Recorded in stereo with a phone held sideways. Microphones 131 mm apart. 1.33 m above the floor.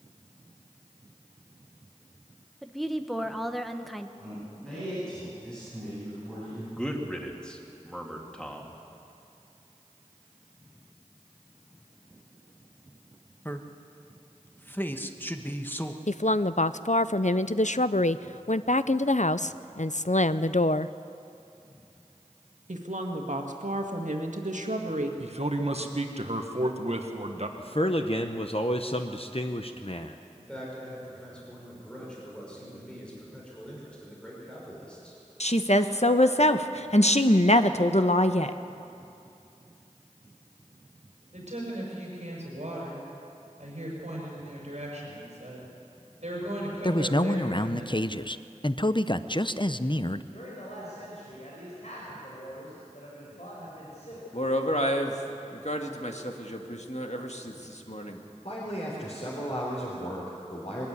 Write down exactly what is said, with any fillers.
But Beauty bore all their unkind. May I take this knitting for you? Good riddance, murmured Tom. Her face should be so... He flung the box far from him into the shrubbery, went back into the house, and slammed the door. He flung the box far from him into the shrubbery. He felt he must speak to her forthwith or die. Ferligant was always some distinguished man. In fact, I had to transform a grudge for what seemed to me his perpetual interest in the great capitalists. She says so herself, and she never told a lie yet. They took in a few cans of water. I hear it pointed in their direction and said they were going to... There was no one around the cages, and Toby got just as near. Moreover, I have regarded myself as your prisoner ever since this morning. Finally, after several hours of work, the wire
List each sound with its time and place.
2.6 s a woman speaking: centre (ahead or behind), 1.0 m
4.2 s a man speaking: 5° left (ahead or behind), 9.5 m
6.7 s a man speaking: 5° left (ahead or behind), 2.5 m
13.4 s a man speaking: 15° left (ahead or behind), 1.2 m
16.1 s a woman speaking: 65° left (ahead or behind), 0.5 m
22.7 s a woman speaking: 70° right (ahead or behind), 1.9 m
25.2 s a man speaking: 55° right (ahead or behind), 1.5 m
27.6 s a man speaking: 45° left (ahead or behind), 0.8 m
30.4 s a man speaking: 10° left (ahead or behind), 5.5 m
35.4 s a woman speaking: 55° left (ahead or behind), 0.8 m
41.3 s a woman speaking: 60° right (ahead or behind), 6 m
46.8 s a man speaking: 35° left (ahead or behind), 0.6 m
50.3 s a man speaking: 60° left (ahead or behind), 5 m
54.3 s a man speaking: 60° left (ahead or behind), 1.7 m
58.5 s a man speaking: 60° left (ahead or behind), 3.5 m